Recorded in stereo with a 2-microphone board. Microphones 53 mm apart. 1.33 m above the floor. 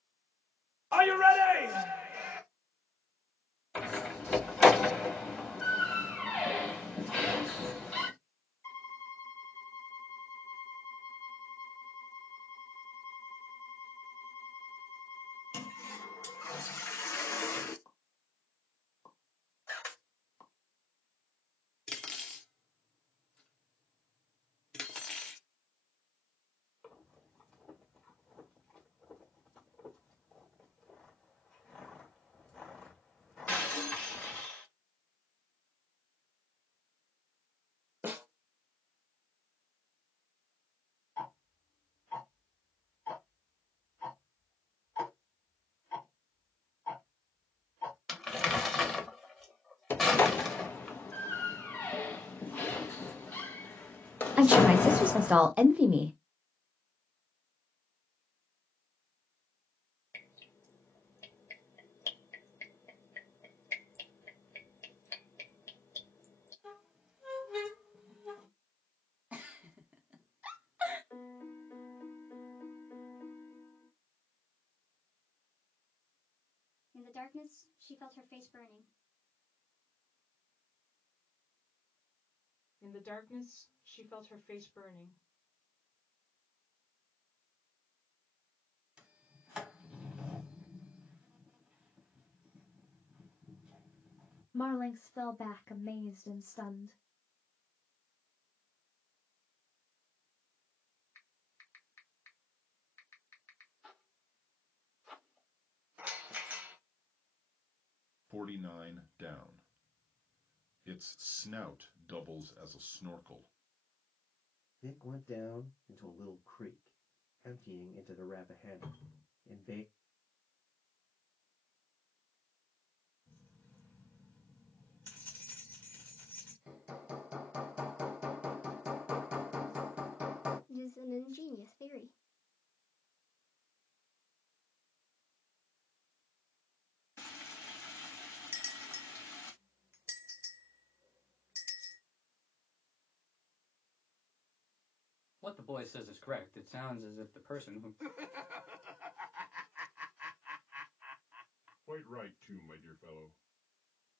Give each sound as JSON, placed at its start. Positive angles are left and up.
{"t": 0.9, "sound": "a shout", "side_deg": -35, "distance_m": 0.9}
{"t": 3.8, "sound": "a door slam", "side_deg": 20, "distance_m": 1.4}
{"t": 8.6, "sound": "a violin", "side_deg": 55, "distance_m": 0.6}
{"t": 15.5, "sound": "a toilet flushing", "side_deg": 55, "distance_m": 0.6}
{"t": 17.9, "sound": "a pop", "side_deg": 60, "distance_m": 0.8}
{"t": 19.7, "sound": "a camera shutter", "side_deg": 50, "distance_m": 1.7}
{"t": 21.9, "sound": "cutlery clinking", "side_deg": 15, "distance_m": 0.7}
{"t": 26.8, "sound": "breathing", "side_deg": 15, "distance_m": 1.3}
{"t": 33.5, "sound": "breaking glass", "side_deg": 30, "distance_m": 1.4}
{"t": 38.0, "sound": "a snare drum", "side_deg": -35, "distance_m": 0.9}
{"t": 41.2, "sound": "ticking", "side_deg": 55, "distance_m": 1.4}
{"t": 48.1, "sound": "crumpling", "side_deg": 0, "distance_m": 0.9}
{"t": 49.9, "sound": "a door slam", "side_deg": 35, "distance_m": 0.7}
{"t": 54.4, "sound": "a woman speaking", "side_deg": -25, "distance_m": 0.7}
{"t": 60.1, "sound": "dripping", "side_deg": 60, "distance_m": 0.7}
{"t": 66.6, "sound": "a squeak", "side_deg": -10, "distance_m": 1.0}
{"t": 69.3, "sound": "a giggle", "side_deg": -30, "distance_m": 0.6}
{"t": 71.1, "sound": "a piano", "side_deg": 45, "distance_m": 0.7}
{"t": 76.9, "sound": "a woman speaking", "side_deg": 50, "distance_m": 1.6}
{"t": 82.8, "sound": "a woman speaking", "side_deg": 40, "distance_m": 1.2}
{"t": 89.0, "sound": "a sliding door", "side_deg": -15, "distance_m": 1.1}
{"t": 94.5, "sound": "a woman speaking", "side_deg": 55, "distance_m": 0.7}
{"t": 101.2, "sound": "typing on a keyboard", "side_deg": 55, "distance_m": 0.9}
{"t": 103.8, "sound": "a zipper", "side_deg": 5, "distance_m": 0.9}
{"t": 106.0, "sound": "a rattle", "side_deg": -25, "distance_m": 0.7}
{"t": 108.3, "sound": "a man speaking", "side_deg": -30, "distance_m": 0.7}
{"t": 114.8, "sound": "a man speaking", "side_deg": 60, "distance_m": 0.8}
{"t": 118.8, "sound": "a cupboard door", "side_deg": 65, "distance_m": 1.8}
{"t": 123.3, "sound": "keys jangling", "side_deg": 35, "distance_m": 1.6}
{"t": 126.7, "sound": "hammering", "side_deg": -25, "distance_m": 0.7}
{"t": 130.7, "sound": "a woman speaking", "side_deg": 70, "distance_m": 0.5}
{"t": 137.2, "sound": "frying", "side_deg": 60, "distance_m": 1.8}
{"t": 138.5, "sound": "a bell", "side_deg": -55, "distance_m": 0.6}
{"t": 145.4, "sound": "a man speaking", "side_deg": 45, "distance_m": 1.1}
{"t": 148.0, "sound": "laughter", "side_deg": -30, "distance_m": 0.5}
{"t": 151.9, "sound": "a man speaking", "side_deg": 70, "distance_m": 1.1}